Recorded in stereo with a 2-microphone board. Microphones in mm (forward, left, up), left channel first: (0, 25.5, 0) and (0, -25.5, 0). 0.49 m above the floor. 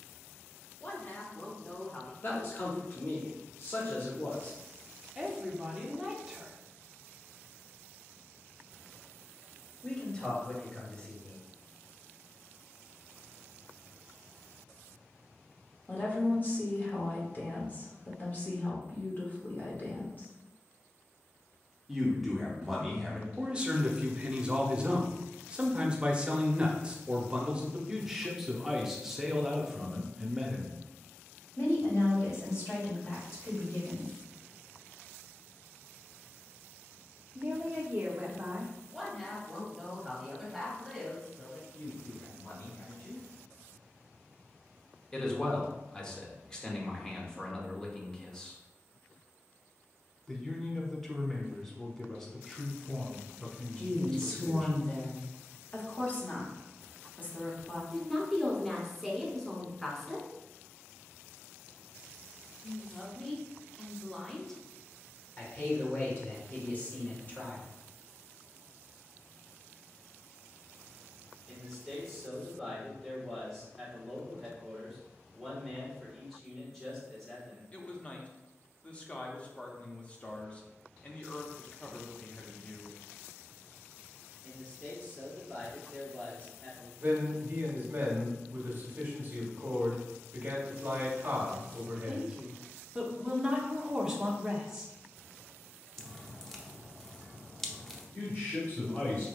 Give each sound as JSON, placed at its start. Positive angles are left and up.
{"t": 0.8, "sound": "a woman speaking", "side_deg": 40, "distance_m": 1.0}
{"t": 2.2, "sound": "a man speaking", "side_deg": 50, "distance_m": 1.1}
{"t": 5.2, "sound": "a woman speaking", "side_deg": -5, "distance_m": 0.9}
{"t": 9.8, "sound": "a man speaking", "side_deg": 20, "distance_m": 1.7}
{"t": 15.9, "sound": "a woman speaking", "side_deg": 40, "distance_m": 1.2}
{"t": 21.9, "sound": "a man speaking", "side_deg": 0, "distance_m": 0.8}
{"t": 23.4, "sound": "a man speaking", "side_deg": -20, "distance_m": 0.7}
{"t": 27.9, "sound": "a man speaking", "side_deg": -5, "distance_m": 0.7}
{"t": 31.6, "sound": "a woman speaking", "side_deg": 65, "distance_m": 2.0}
{"t": 37.4, "sound": "a woman speaking", "side_deg": -30, "distance_m": 0.8}
{"t": 38.9, "sound": "a woman speaking", "side_deg": 0, "distance_m": 1.1}
{"t": 41.7, "sound": "a man speaking", "side_deg": 50, "distance_m": 1.9}
{"t": 45.1, "sound": "a man speaking", "side_deg": 15, "distance_m": 0.9}
{"t": 50.3, "sound": "a man speaking", "side_deg": 10, "distance_m": 1.1}
{"t": 53.8, "sound": "a woman speaking", "side_deg": 25, "distance_m": 1.4}
{"t": 55.7, "sound": "a woman speaking", "side_deg": 35, "distance_m": 1.2}
{"t": 57.9, "sound": "a woman speaking", "side_deg": 10, "distance_m": 1.2}
{"t": 62.6, "sound": "a woman speaking", "side_deg": 10, "distance_m": 0.9}
{"t": 65.4, "sound": "a man speaking", "side_deg": 35, "distance_m": 1.8}
{"t": 71.5, "sound": "a man speaking", "side_deg": 10, "distance_m": 1.9}
{"t": 77.7, "sound": "a man speaking", "side_deg": 25, "distance_m": 0.7}
{"t": 84.4, "sound": "a man speaking", "side_deg": 35, "distance_m": 1.5}
{"t": 87.0, "sound": "a man speaking", "side_deg": -40, "distance_m": 1.6}
{"t": 92.1, "sound": "a woman speaking", "side_deg": -10, "distance_m": 1.1}
{"t": 96.0, "sound": "dripping", "side_deg": 10, "distance_m": 0.6}
{"t": 98.1, "sound": "a man speaking", "side_deg": 45, "distance_m": 1.8}